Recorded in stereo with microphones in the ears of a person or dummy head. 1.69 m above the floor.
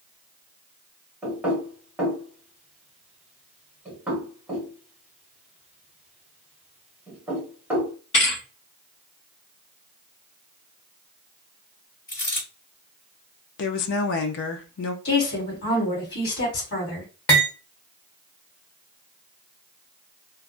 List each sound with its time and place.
1.2 s knocking: 10° right (ahead or behind), 1.1 m
8.1 s a thud: 25° left (ahead or behind), 1.4 m
12.1 s a dropped coin: 20° left (ahead or behind), 1.5 m
13.6 s a woman speaking: 55° left (ahead or behind), 0.5 m
15.1 s a woman speaking: 55° left (ahead or behind), 1.5 m
17.3 s cutlery clinking: 10° left (ahead or behind), 0.8 m